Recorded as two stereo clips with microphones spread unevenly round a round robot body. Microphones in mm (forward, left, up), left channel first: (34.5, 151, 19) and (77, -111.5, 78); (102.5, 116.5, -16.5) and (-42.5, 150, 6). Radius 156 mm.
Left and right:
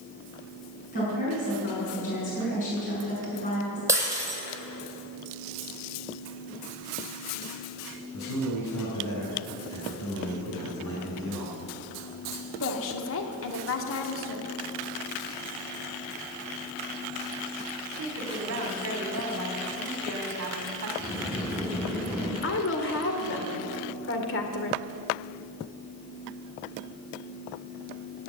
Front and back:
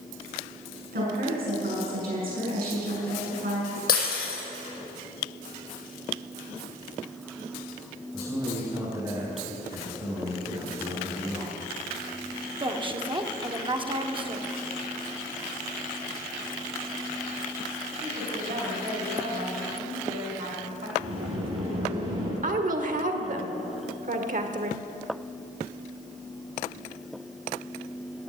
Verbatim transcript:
The purpose of policy transfer, as she testifies. There, she said, and it last time was straight. I will have them, cried Catherine.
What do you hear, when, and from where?
0.9 s a woman speaking: 165° left, 6.5 m
3.9 s breaking glass: 5° right, 6.5 m
8.1 s a man speaking: 100° left, 5.5 m
12.6 s a woman speaking: 110° left, 2.0 m
18.0 s a woman speaking: 125° right, 2 m
21.0 s a sliding door: 165° right, 7 m
22.4 s a woman speaking: 140° left, 1.9 m